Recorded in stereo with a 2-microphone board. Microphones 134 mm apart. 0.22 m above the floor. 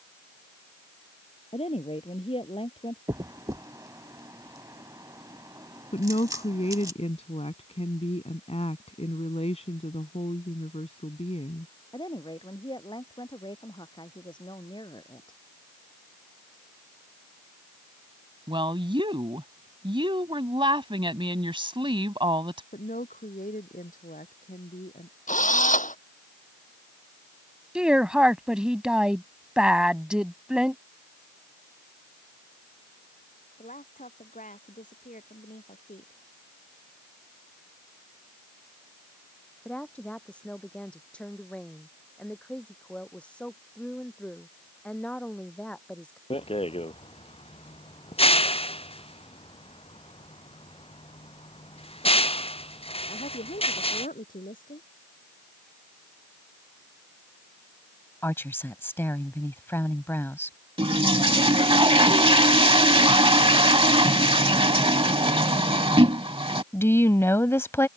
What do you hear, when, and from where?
1.5 s a woman speaking: 45° left (ahead or behind); by 3.0 s 40° left (ahead or behind)
3.1 s a dropped coin: 25° right (ahead or behind)
5.9 s a woman speaking: 50° left (ahead or behind)
11.9 s a woman speaking: 35° left (ahead or behind)
18.5 s a woman speaking: 40° right (ahead or behind)
22.7 s a woman speaking: 80° left
25.3 s a drill: 70° left (ahead or behind)
27.8 s a woman speaking: 5° right (ahead or behind)
33.6 s a woman speaking: 70° left (ahead or behind)
39.6 s a woman speaking: 10° left (ahead or behind)
46.3 s a rattle: 45° left (ahead or behind)
53.1 s a woman speaking: 85° left
58.2 s a woman speaking: 15° left (ahead or behind)
60.8 s a toilet flushing: 40° right (ahead or behind)
66.7 s a woman speaking: 20° left (ahead or behind)